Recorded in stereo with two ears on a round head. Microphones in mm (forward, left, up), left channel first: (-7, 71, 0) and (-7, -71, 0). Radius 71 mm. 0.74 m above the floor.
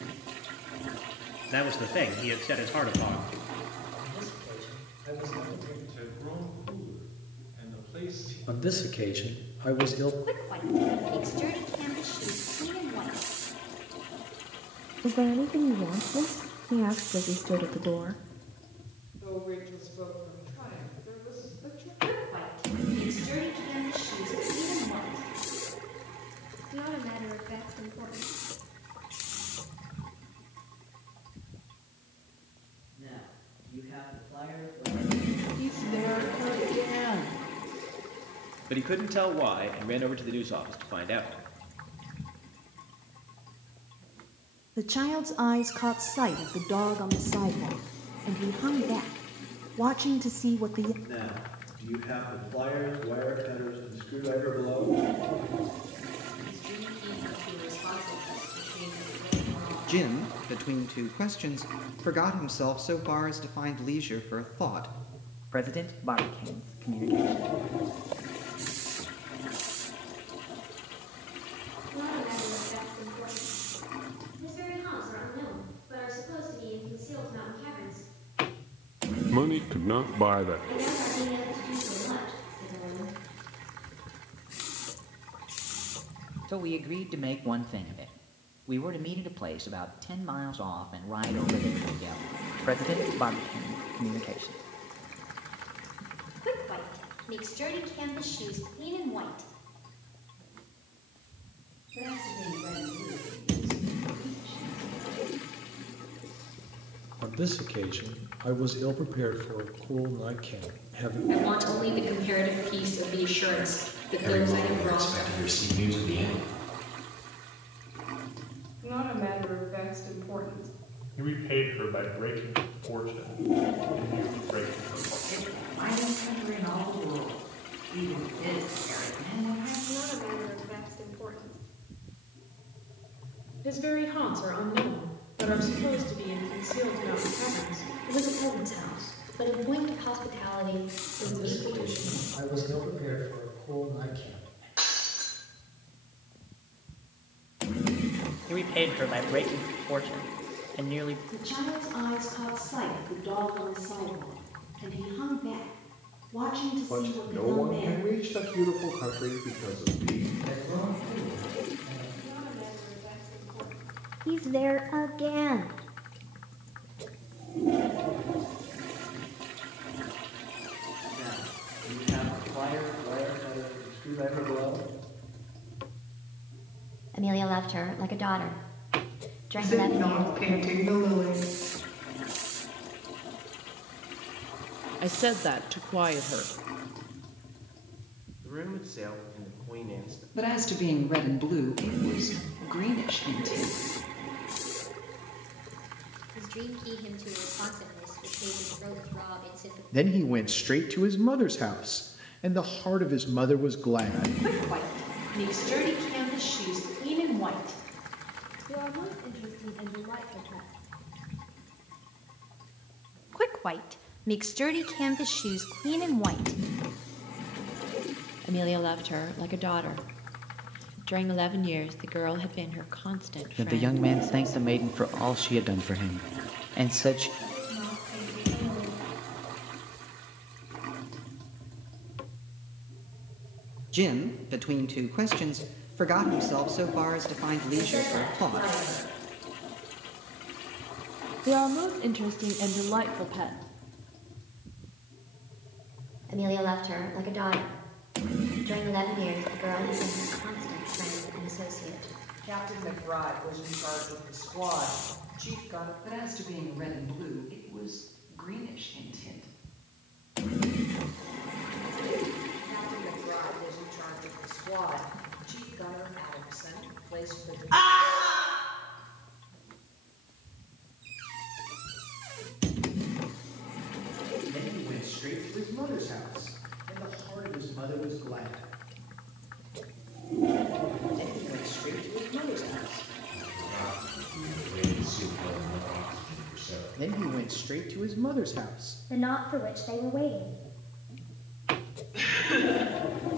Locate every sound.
1.5 s a man speaking: 65° left (ahead or behind), 0.9 m
4.0 s a man speaking: 70° right (ahead or behind), 3.5 m
5.8 s a man speaking: 80° right, 5 m
8.5 s a man speaking: 60° left (ahead or behind), 1.4 m
10.2 s a woman speaking: 45° left (ahead or behind), 2 m
15.0 s a woman speaking: 15° right (ahead or behind), 0.6 m
19.2 s a woman speaking: 45° left (ahead or behind), 5 m
22.0 s a woman speaking: 50° right (ahead or behind), 8 m
26.7 s a woman speaking: 50° right (ahead or behind), 1.8 m
33.0 s a man speaking: 75° right (ahead or behind), 8 m
35.6 s a woman speaking: 40° left (ahead or behind), 1.5 m
38.7 s a man speaking: 50° right (ahead or behind), 1.1 m
44.8 s a woman speaking: 15° right (ahead or behind), 0.8 m
51.0 s a man speaking: 60° left (ahead or behind), 4.5 m
56.5 s a woman speaking: 85° right, 6 m
59.9 s a man speaking: 50° left (ahead or behind), 0.6 m
65.5 s a man speaking: 15° left (ahead or behind), 0.8 m
71.9 s a woman speaking: 80° right, 7.5 m
74.4 s a woman speaking: 80° right, 8.5 m
79.3 s a man speaking: 30° right (ahead or behind), 0.5 m
80.7 s a woman speaking: 40° right (ahead or behind), 8 m
86.5 s a man speaking: 25° right (ahead or behind), 0.9 m
92.7 s a man speaking: 15° left (ahead or behind), 0.6 m
96.4 s a woman speaking: 45° left (ahead or behind), 3 m
101.9 s a woman speaking: 40° right (ahead or behind), 4 m
107.2 s a man speaking: 35° right (ahead or behind), 1.1 m
111.3 s a woman speaking: 45° left (ahead or behind), 6.5 m
114.2 s a man speaking: centre (ahead or behind), 5.5 m
118.8 s a woman speaking: 20° right (ahead or behind), 4.5 m
121.2 s a man speaking: 35° left (ahead or behind), 3.5 m
125.3 s a woman speaking: 80° right, 7 m
129.9 s a woman speaking: 10° right (ahead or behind), 3.5 m
133.6 s a woman speaking: 65° left (ahead or behind), 3.5 m
138.1 s a woman speaking: 70° left (ahead or behind), 3.5 m
141.2 s a man speaking: 35° right (ahead or behind), 6 m
144.8 s breaking glass: 10° right (ahead or behind), 4 m
148.5 s a man speaking: 5° left (ahead or behind), 1.2 m
151.3 s a woman speaking: centre (ahead or behind), 5 m
156.9 s a man speaking: 10° left (ahead or behind), 1.6 m
160.4 s a man speaking: 75° right (ahead or behind), 4.5 m
162.2 s a woman speaking: 35° right (ahead or behind), 5.5 m
164.3 s a woman speaking: 10° right (ahead or behind), 0.7 m
171.1 s a man speaking: 15° right (ahead or behind), 5.5 m
177.1 s a woman speaking: 15° left (ahead or behind), 1.2 m
179.6 s a woman speaking: 5° left (ahead or behind), 7 m
185.0 s a woman speaking: 40° right (ahead or behind), 0.6 m
188.4 s a man speaking: 10° right (ahead or behind), 2.5 m
190.3 s a woman speaking: 35° left (ahead or behind), 1.5 m
196.3 s a woman speaking: 55° right (ahead or behind), 2.5 m
199.9 s a man speaking: 5° left (ahead or behind), 0.7 m
204.4 s a woman speaking: 5° left (ahead or behind), 4.5 m
208.7 s a woman speaking: 40° left (ahead or behind), 1.6 m
213.3 s a woman speaking: 5° left (ahead or behind), 0.5 m
218.4 s a woman speaking: 40° left (ahead or behind), 0.6 m
223.6 s a man speaking: 5° right (ahead or behind), 0.5 m
227.4 s a woman speaking: 20° right (ahead or behind), 5 m
233.9 s a man speaking: 45° right (ahead or behind), 0.7 m
237.7 s a woman speaking: 75° right (ahead or behind), 3.5 m
241.5 s a woman speaking: 35° right (ahead or behind), 0.9 m
246.3 s a woman speaking: 15° right (ahead or behind), 2.5 m
252.4 s a woman speaking: 20° right (ahead or behind), 3.5 m
256.0 s a woman speaking: 10° right (ahead or behind), 5.5 m
262.7 s a woman speaking: 65° left (ahead or behind), 2.5 m
267.7 s a scream: 25° right (ahead or behind), 6.5 m
274.5 s a man speaking: 15° right (ahead or behind), 6.5 m
281.1 s a man speaking: 40° left (ahead or behind), 3.5 m
283.3 s a man speaking: 55° right (ahead or behind), 7.5 m
287.0 s a man speaking: 30° right (ahead or behind), 0.9 m
289.1 s a woman speaking: 20° left (ahead or behind), 1.3 m
292.1 s laughter: centre (ahead or behind), 7 m